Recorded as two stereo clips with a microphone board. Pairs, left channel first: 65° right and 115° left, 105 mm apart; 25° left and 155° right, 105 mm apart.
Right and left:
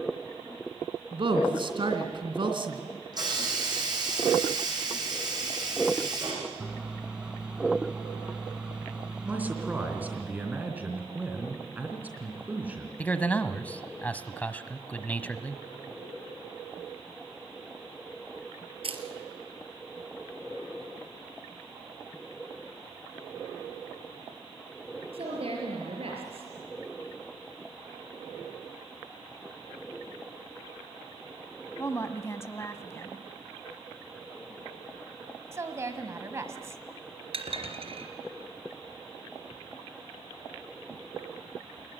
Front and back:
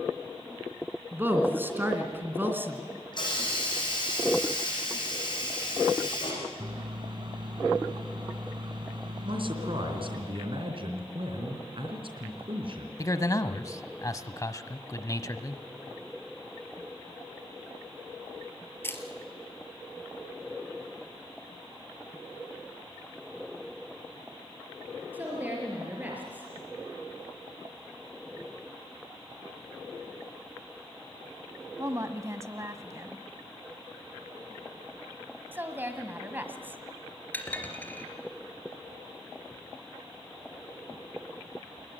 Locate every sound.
1.1 s a woman speaking: 135° left, 2.5 m
3.1 s a hiss: 65° left, 9.5 m
6.6 s a microwave: 170° right, 1.3 m
9.2 s a man speaking: 175° right, 3 m
13.0 s a man speaking: 5° right, 1.2 m
18.8 s a camera shutter: 90° left, 2 m
25.1 s a woman speaking: 130° left, 4.5 m
31.8 s a woman speaking: 115° right, 1.4 m
35.5 s a woman speaking: 145° left, 1.7 m
37.3 s dishes clattering: 95° left, 3 m